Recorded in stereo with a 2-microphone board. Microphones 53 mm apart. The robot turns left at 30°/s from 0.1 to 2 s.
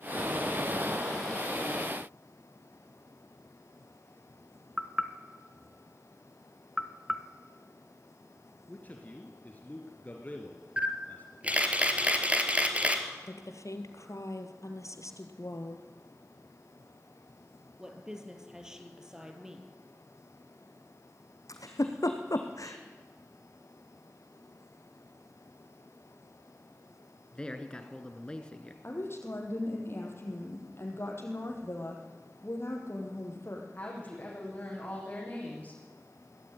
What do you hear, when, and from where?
4.8 s knocking: 10° right (ahead or behind), 1.4 m
8.7 s a man speaking: 30° left (ahead or behind), 2.5 m
10.8 s a camera shutter: 25° right (ahead or behind), 2.5 m
13.3 s a woman speaking: 65° left (ahead or behind), 2.5 m
17.8 s a woman speaking: 10° right (ahead or behind), 3.5 m
21.5 s a giggle: 75° left (ahead or behind), 2.5 m
27.3 s a man speaking: 15° left (ahead or behind), 2 m
28.8 s a woman speaking: 45° left (ahead or behind), 5 m
33.8 s a woman speaking: 30° left (ahead or behind), 8 m